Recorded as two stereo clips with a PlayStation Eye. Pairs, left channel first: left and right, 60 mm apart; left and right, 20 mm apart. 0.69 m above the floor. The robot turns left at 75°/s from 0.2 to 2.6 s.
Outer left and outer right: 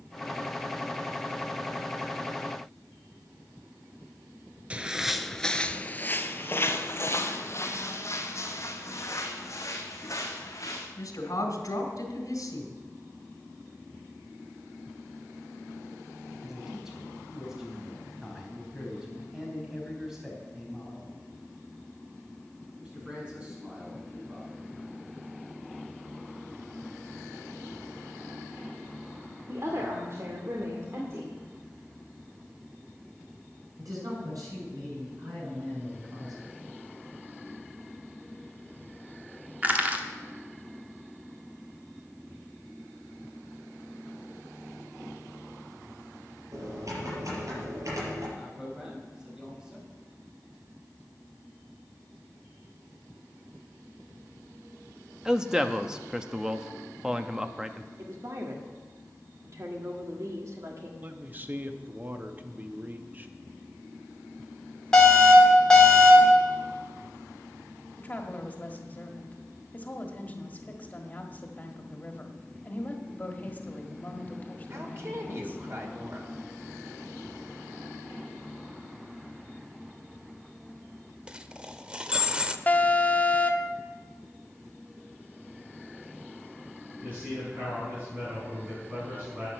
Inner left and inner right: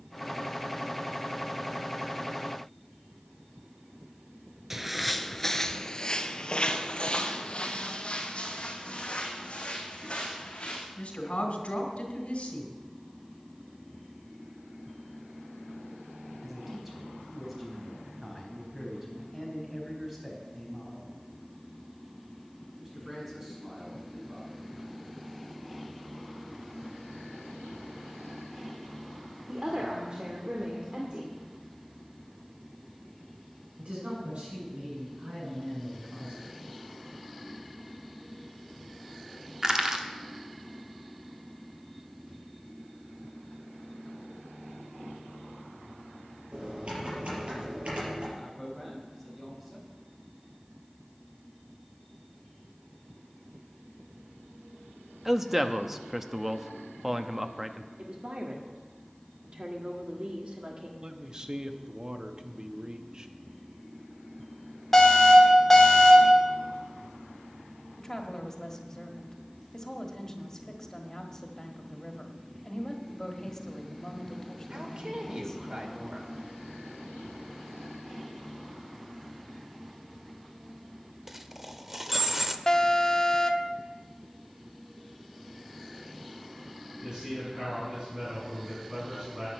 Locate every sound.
4.7 s footsteps: 20° right (ahead or behind), 0.7 m; by 10.9 s 55° left (ahead or behind), 3.5 m
11.0 s a woman speaking: 75° left (ahead or behind), 2.5 m
16.4 s a man speaking: 10° right (ahead or behind), 4 m
22.8 s a man speaking: 20° right (ahead or behind), 6 m
29.5 s a woman speaking: 55° right (ahead or behind), 1.9 m
33.8 s a man speaking: 85° right, 7 m
39.6 s crushing: 30° right (ahead or behind), 1.2 m
46.5 s typing on a keyboard: 65° right (ahead or behind), 5.5 m
48.4 s a man speaking: 10° right (ahead or behind), 4.5 m
55.2 s a man speaking: 10° right (ahead or behind), 0.7 m
58.0 s a woman speaking: 55° right (ahead or behind), 1.5 m
61.0 s a man speaking: 30° right (ahead or behind), 0.8 m
64.9 s an alarm: 15° left (ahead or behind), 3 m
68.0 s a woman speaking: 30° left (ahead or behind), 1.5 m
74.7 s a woman speaking: 50° right (ahead or behind), 2 m
81.3 s a dropped coin: 15° right (ahead or behind), 0.7 m
82.7 s an alarm: 30° left (ahead or behind), 0.8 m
87.0 s a man speaking: 35° right (ahead or behind), 6 m